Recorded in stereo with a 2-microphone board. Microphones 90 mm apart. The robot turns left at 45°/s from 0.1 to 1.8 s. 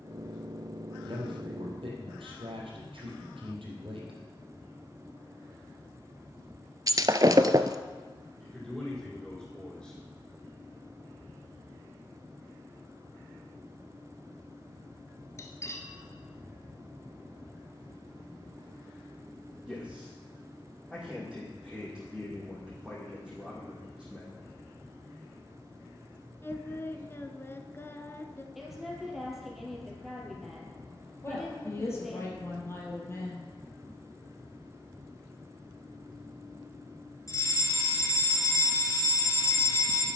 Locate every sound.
1.0 s a man speaking: 60° right, 4 m; by 4.2 s 90° right, 4 m
6.9 s breaking glass: 45° right (ahead or behind), 0.5 m
8.4 s a man speaking: 10° left (ahead or behind), 5.5 m
15.4 s cutlery clinking: 30° left (ahead or behind), 1.3 m
19.6 s a man speaking: 5° right (ahead or behind), 4 m
26.4 s singing: 25° left (ahead or behind), 0.8 m
28.6 s a woman speaking: 5° right (ahead or behind), 3.5 m
31.2 s a woman speaking: 30° left (ahead or behind), 3.5 m
37.3 s a fire alarm: 35° left (ahead or behind), 3 m